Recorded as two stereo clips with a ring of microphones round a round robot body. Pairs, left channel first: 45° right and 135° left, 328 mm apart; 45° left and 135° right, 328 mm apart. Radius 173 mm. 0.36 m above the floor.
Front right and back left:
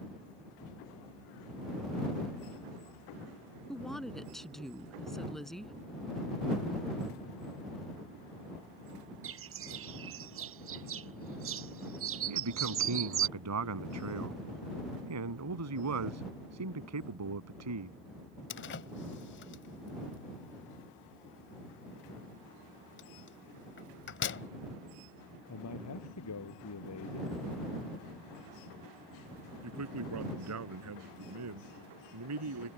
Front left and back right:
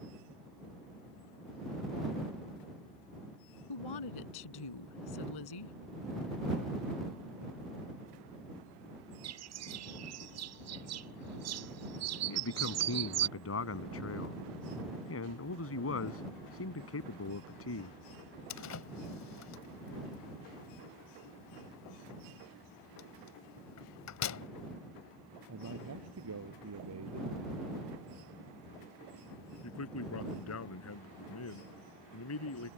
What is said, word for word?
Who wanted it to do? Said Lizzie. He had become keen, like a dog on the trail, and, old as he was, seemed incapable of fatigue. I might have to go, he evaded. He quickly brought them down and handed them in, and immediately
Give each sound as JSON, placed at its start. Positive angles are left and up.
{"t": 3.7, "sound": "a woman speaking", "azimuth_deg": 45}
{"t": 9.2, "sound": "a bird", "azimuth_deg": -175}
{"t": 12.3, "sound": "a man speaking", "azimuth_deg": 95}
{"t": 18.5, "sound": "a door slam", "azimuth_deg": 10}
{"t": 25.5, "sound": "a man speaking", "azimuth_deg": -90}
{"t": 29.6, "sound": "a man speaking", "azimuth_deg": 90}